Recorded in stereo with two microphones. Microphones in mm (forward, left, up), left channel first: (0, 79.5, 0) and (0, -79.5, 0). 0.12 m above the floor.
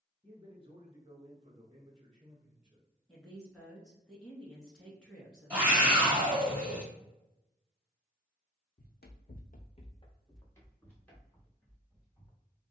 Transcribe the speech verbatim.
He had been exhorted to go in for the amateur championship. In these boats, the Indians take trips.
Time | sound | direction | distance
0.2 | a man speaking | 35° right (ahead or behind) | 1.6 m
3.1 | a woman speaking | 5° left (ahead or behind) | 1.4 m
5.5 | a scream | 10° right (ahead or behind) | 1.1 m
8.8 | running footsteps | 65° left (ahead or behind) | 0.6 m